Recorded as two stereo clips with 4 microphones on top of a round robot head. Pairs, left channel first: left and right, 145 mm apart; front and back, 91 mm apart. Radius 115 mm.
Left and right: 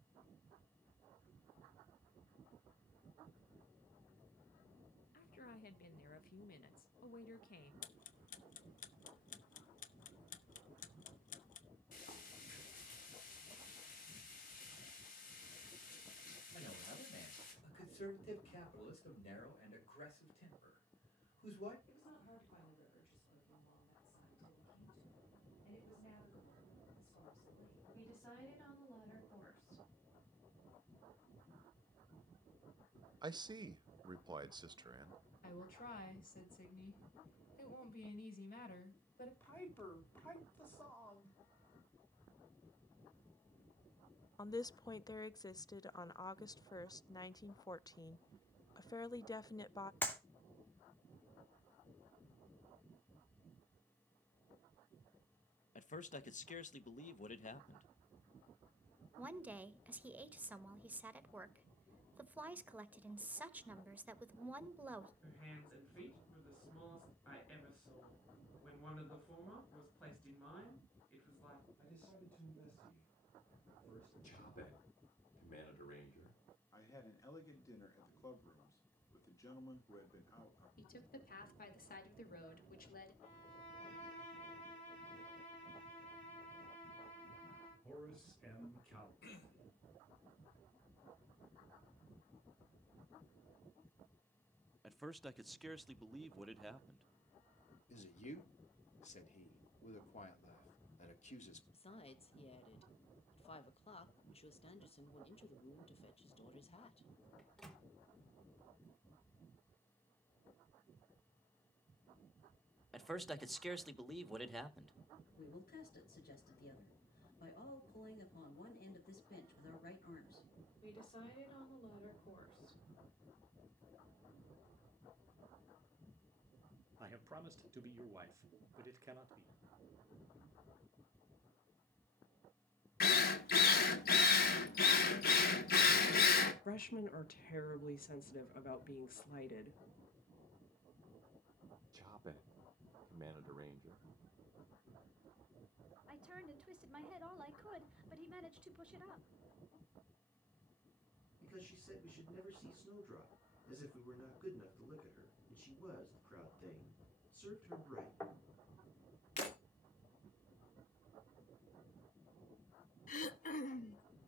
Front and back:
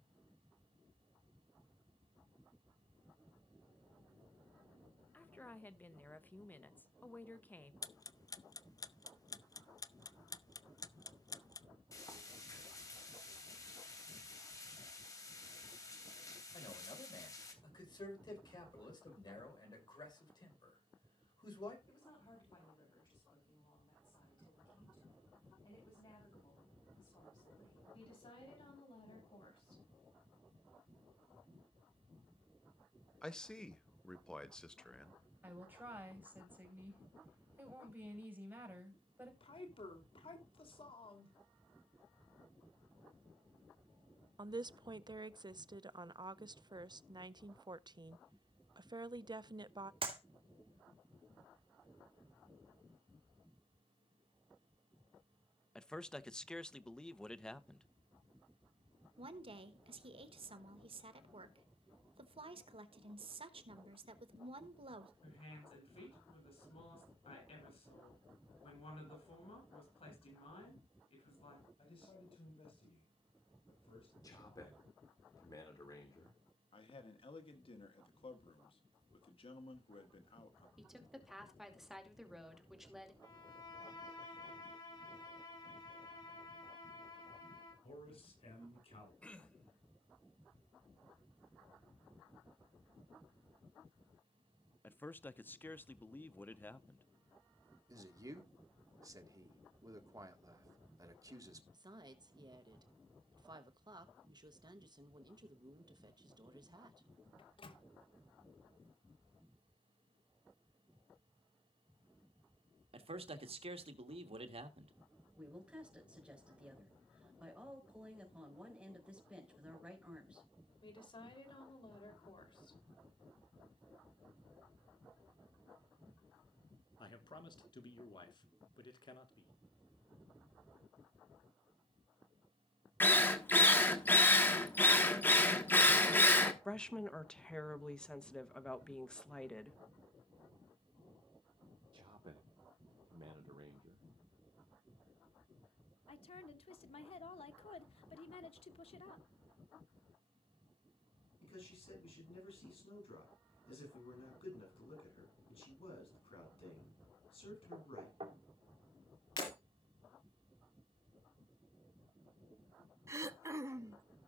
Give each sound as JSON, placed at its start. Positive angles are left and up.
{"t": 5.1, "sound": "a woman speaking", "azimuth_deg": 70, "distance_m": 0.8}
{"t": 7.8, "sound": "ticking", "azimuth_deg": 55, "distance_m": 0.5}
{"t": 11.9, "sound": "frying", "azimuth_deg": 50, "distance_m": 3.0}
{"t": 16.5, "sound": "a man speaking", "azimuth_deg": 40, "distance_m": 5.0}
{"t": 21.9, "sound": "a woman speaking", "azimuth_deg": 35, "distance_m": 5.5}
{"t": 27.9, "sound": "a woman speaking", "azimuth_deg": 15, "distance_m": 9.0}
{"t": 33.2, "sound": "a man speaking", "azimuth_deg": -75, "distance_m": 0.8}
{"t": 35.4, "sound": "a woman speaking", "azimuth_deg": 110, "distance_m": 5.5}
{"t": 39.4, "sound": "a woman speaking", "azimuth_deg": 15, "distance_m": 2.5}
{"t": 44.4, "sound": "a woman speaking", "azimuth_deg": 150, "distance_m": 0.6}
{"t": 50.0, "sound": "a clap", "azimuth_deg": 170, "distance_m": 2.5}
{"t": 55.8, "sound": "a man speaking", "azimuth_deg": 80, "distance_m": 0.9}
{"t": 59.2, "sound": "a woman speaking", "azimuth_deg": -170, "distance_m": 1.2}
{"t": 65.2, "sound": "a woman speaking", "azimuth_deg": 5, "distance_m": 8.0}
{"t": 71.8, "sound": "a man speaking", "azimuth_deg": 10, "distance_m": 5.0}
{"t": 74.2, "sound": "a man speaking", "azimuth_deg": 50, "distance_m": 2.5}
{"t": 76.7, "sound": "a man speaking", "azimuth_deg": 20, "distance_m": 1.2}
{"t": 80.8, "sound": "a woman speaking", "azimuth_deg": 95, "distance_m": 2.5}
{"t": 83.2, "sound": "a violin", "azimuth_deg": 40, "distance_m": 5.0}
{"t": 87.8, "sound": "a man speaking", "azimuth_deg": 5, "distance_m": 6.0}
{"t": 89.2, "sound": "throat clearing", "azimuth_deg": 75, "distance_m": 1.6}
{"t": 94.8, "sound": "a man speaking", "azimuth_deg": 0, "distance_m": 0.6}
{"t": 97.9, "sound": "a man speaking", "azimuth_deg": 130, "distance_m": 2.0}
{"t": 101.7, "sound": "a woman speaking", "azimuth_deg": 140, "distance_m": 1.1}
{"t": 107.4, "sound": "a microwave", "azimuth_deg": 5, "distance_m": 1.1}
{"t": 112.9, "sound": "a man speaking", "azimuth_deg": 180, "distance_m": 1.5}
{"t": 115.4, "sound": "a woman speaking", "azimuth_deg": 105, "distance_m": 4.5}
{"t": 120.8, "sound": "a woman speaking", "azimuth_deg": 30, "distance_m": 4.0}
{"t": 127.0, "sound": "a man speaking", "azimuth_deg": -20, "distance_m": 1.5}
{"t": 133.0, "sound": "a drill", "azimuth_deg": 70, "distance_m": 1.5}
{"t": 136.7, "sound": "a woman speaking", "azimuth_deg": 80, "distance_m": 1.2}
{"t": 141.9, "sound": "a man speaking", "azimuth_deg": -155, "distance_m": 0.7}
{"t": 146.1, "sound": "a woman speaking", "azimuth_deg": -5, "distance_m": 0.8}
{"t": 151.4, "sound": "a man speaking", "azimuth_deg": 10, "distance_m": 9.0}
{"t": 157.7, "sound": "knocking", "azimuth_deg": 170, "distance_m": 3.0}
{"t": 159.4, "sound": "breaking glass", "azimuth_deg": 35, "distance_m": 7.0}
{"t": 163.1, "sound": "throat clearing", "azimuth_deg": 120, "distance_m": 0.6}